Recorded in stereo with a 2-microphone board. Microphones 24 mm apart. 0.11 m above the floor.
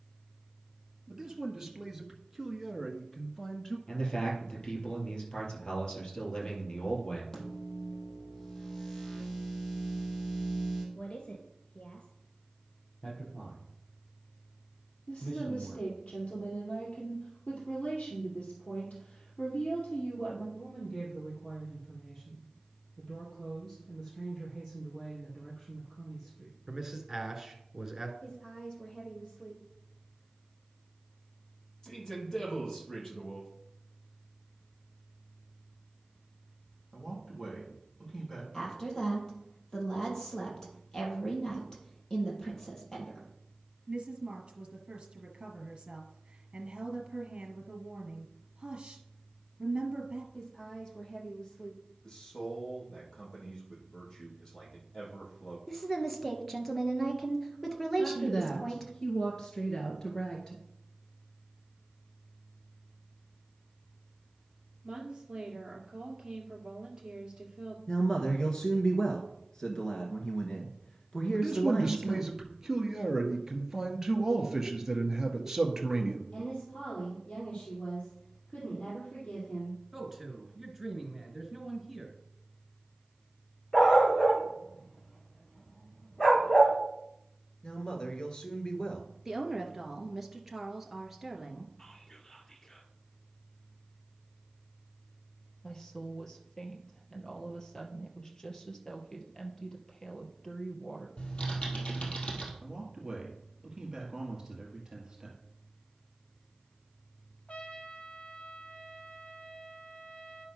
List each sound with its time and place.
1.1 s a man speaking: 20° right (ahead or behind), 2 m; by 3.8 s 15° left (ahead or behind), 1.3 m
3.9 s a man speaking: 40° left (ahead or behind), 3 m
7.3 s a microwave: 20° left (ahead or behind), 3.5 m
10.9 s a woman speaking: 50° left (ahead or behind), 1.7 m
13.0 s a man speaking: 55° left (ahead or behind), 5.5 m
15.1 s a woman speaking: 55° left (ahead or behind), 2 m
20.5 s a woman speaking: 30° left (ahead or behind), 3 m
26.7 s a man speaking: 20° right (ahead or behind), 1.3 m
28.2 s a woman speaking: 35° left (ahead or behind), 5 m
31.8 s a man speaking: 25° left (ahead or behind), 4 m
36.9 s a man speaking: 25° left (ahead or behind), 4 m
38.5 s a woman speaking: 20° left (ahead or behind), 3.5 m
43.9 s a woman speaking: 45° right (ahead or behind), 1.5 m
50.3 s a woman speaking: 25° left (ahead or behind), 3.5 m
52.0 s a man speaking: 35° left (ahead or behind), 4.5 m
55.7 s a woman speaking: 10° left (ahead or behind), 1.7 m
58.0 s a woman speaking: 25° left (ahead or behind), 1.8 m
64.8 s a woman speaking: 35° right (ahead or behind), 2.5 m
67.9 s a man speaking: 30° left (ahead or behind), 1.4 m
71.3 s a man speaking: 20° right (ahead or behind), 1.7 m
76.3 s a woman speaking: 45° left (ahead or behind), 3 m
79.9 s a man speaking: 10° right (ahead or behind), 1.8 m
83.7 s a dog barking: 15° left (ahead or behind), 2.5 m
87.6 s a man speaking: 40° left (ahead or behind), 1.6 m
89.2 s a woman speaking: 10° right (ahead or behind), 1.5 m
91.8 s whispering: 20° left (ahead or behind), 1.8 m
95.6 s a woman speaking: 25° left (ahead or behind), 2 m
101.2 s typing on a keyboard: 45° left (ahead or behind), 2.5 m
102.6 s a man speaking: 30° right (ahead or behind), 2 m
107.5 s a trumpet: 65° left (ahead or behind), 1.1 m